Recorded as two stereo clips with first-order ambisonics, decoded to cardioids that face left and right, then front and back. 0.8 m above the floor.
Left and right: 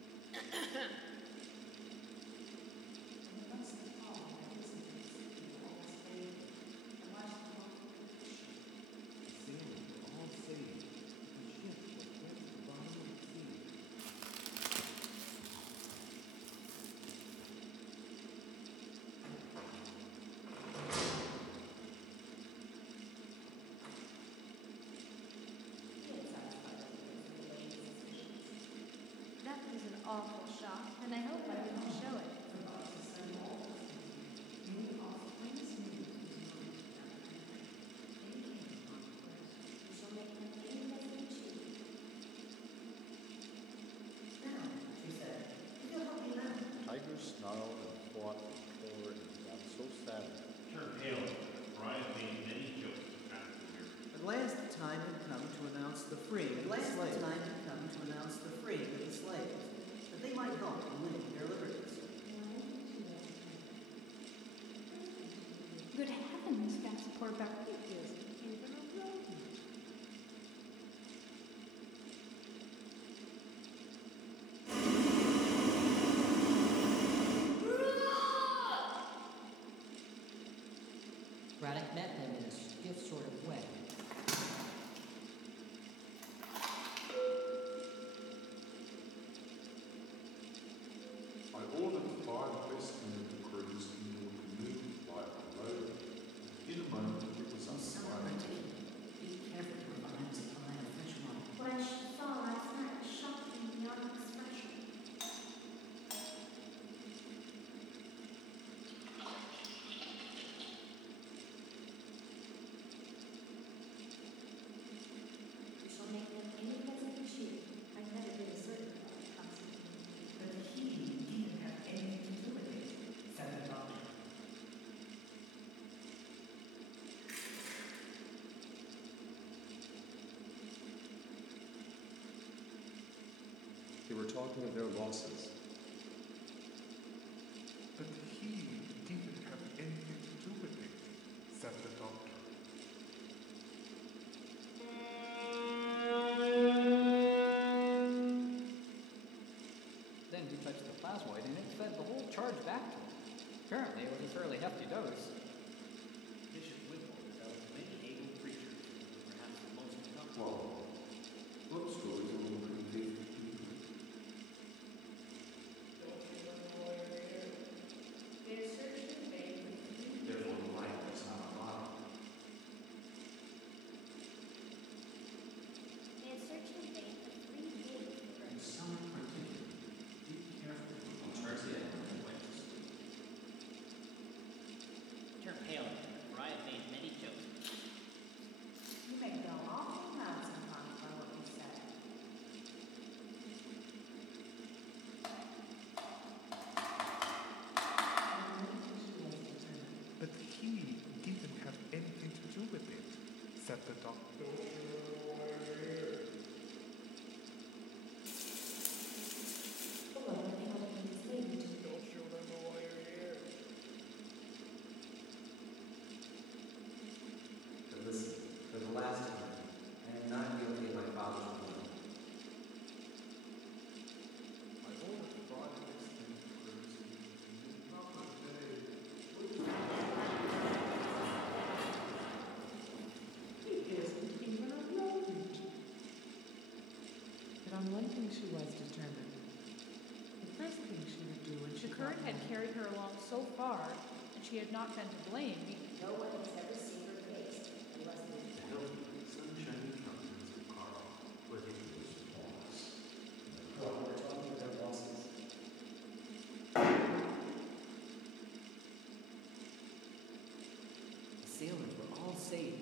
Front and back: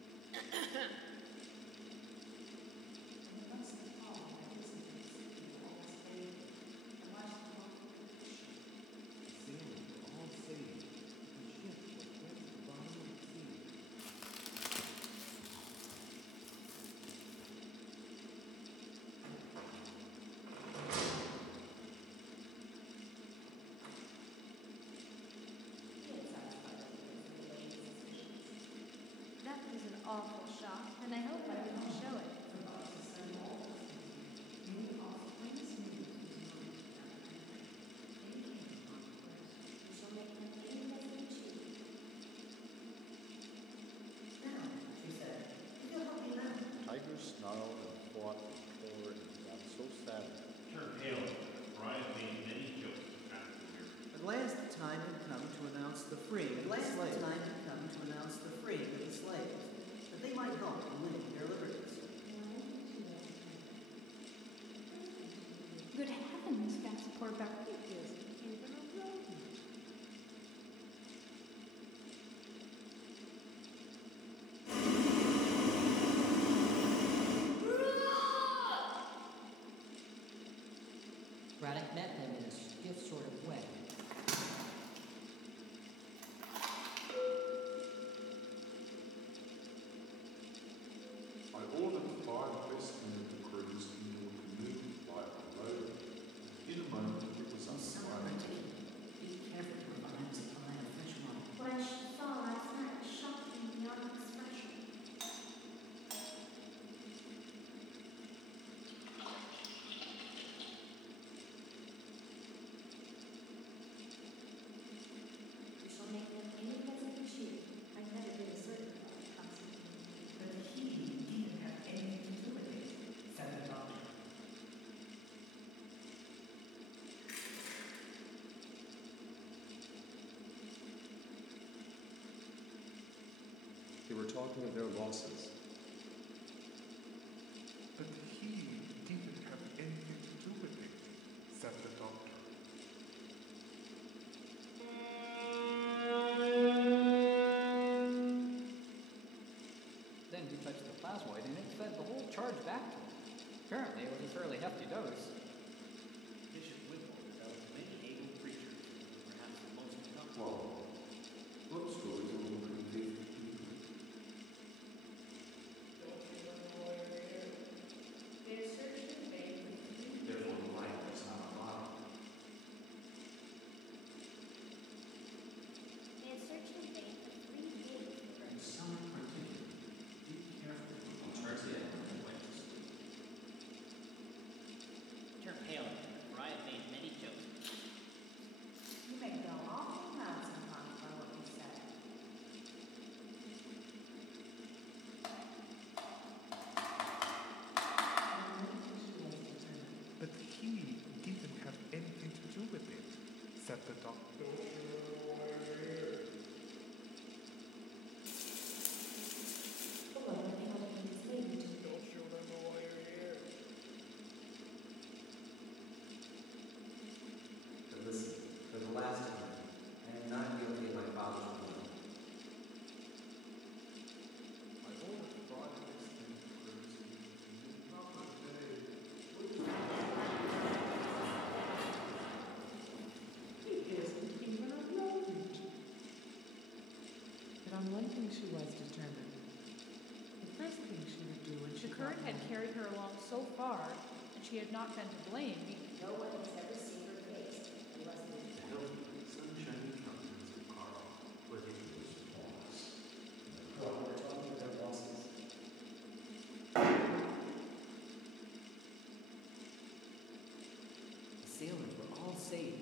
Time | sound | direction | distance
0.3 | throat clearing | 170° right | 0.5 m
3.3 | a woman speaking | 35° left | 4 m
9.3 | a man speaking | 90° left | 0.7 m
14.0 | a crack | 70° right | 0.7 m
19.2 | a rattle | 165° right | 2.5 m
26.0 | a woman speaking | 70° left | 3.5 m
29.4 | a woman speaking | 75° right | 0.7 m
31.3 | a woman speaking | 65° left | 4.5 m
35.4 | a woman speaking | 75° left | 4.5 m
39.8 | a woman speaking | 155° left | 2.0 m
44.4 | a man speaking | 30° left | 4.5 m
46.8 | a man speaking | straight behind | 0.6 m
50.7 | a man speaking | 45° left | 4 m
54.1 | a man speaking | 135° left | 0.7 m
56.6 | a man speaking | 25° right | 1.5 m
62.2 | a woman speaking | 45° left | 3.5 m
65.9 | a woman speaking | 70° left | 1.0 m
67.7 | a woman speaking | 80° left | 0.6 m
74.7 | boiling | 25° right | 1.3 m
77.6 | a shout | 25° left | 3.5 m
81.6 | a man speaking | 135° right | 0.7 m
83.9 | a bell | 150° right | 1.4 m
87.1 | a clink | 170° left | 1.3 m
91.5 | a man speaking | 155° left | 2 m
97.7 | a man speaking | 170° right | 2.5 m
101.6 | a woman speaking | 70° left | 4 m
105.2 | a doorbell | 120° left | 1.6 m
108.9 | a splash | 15° right | 1.5 m
115.8 | a woman speaking | 90° right | 2.5 m
118.0 | a woman speaking | 140° right | 2 m
120.4 | a man speaking | 40° left | 4.5 m
127.2 | crushing | 5° right | 1.8 m
134.1 | a man speaking | 30° left | 0.6 m
138.0 | a man speaking | 175° left | 0.8 m
144.8 | a violin | 160° left | 1.3 m
150.3 | a man speaking | 100° left | 0.7 m
156.5 | a man speaking | 150° left | 1.4 m
160.4 | a man speaking | 80° left | 1.6 m
166.0 | a man speaking | 65° left | 3 m
168.4 | a woman speaking | 35° left | 3 m
170.3 | a man speaking | 35° left | 3 m
176.2 | a woman speaking | 25° left | 1.3 m
178.5 | a man speaking | 25° left | 3.5 m
181.2 | a man speaking | 20° left | 3.5 m
185.4 | a man speaking | 125° right | 1.1 m
187.6 | a zipper | 60° left | 2 m
189.1 | a woman speaking | 100° left | 1.7 m
195.2 | typing on a keyboard | 35° left | 1.1 m
198.3 | a woman speaking | 30° left | 3.5 m
200.2 | a man speaking | 70° left | 0.5 m
204.4 | a man speaking | 15° left | 1.8 m
208.3 | frying | 30° left | 0.8 m
210.1 | a woman speaking | 160° left | 2.5 m
211.8 | a man speaking | 10° right | 0.6 m
217.9 | a man speaking | 40° left | 4 m
224.8 | a man speaking | 95° right | 1.1 m
227.9 | a man speaking | 75° left | 4 m
229.6 | running footsteps | 50° left | 4 m
233.7 | a woman speaking | 45° left | 1.5 m
237.7 | a woman speaking | 35° left | 0.7 m
241.8 | a woman speaking | 60° left | 0.7 m
245.9 | a woman speaking | 80° right | 2.5 m
248.6 | a man speaking | 125° left | 2 m
251.8 | a man speaking | 40° left | 4 m
254.0 | a man speaking | 130° right | 1.5 m
256.8 | hammering | 145° left | 1.0 m
261.4 | a man speaking | 55° right | 0.8 m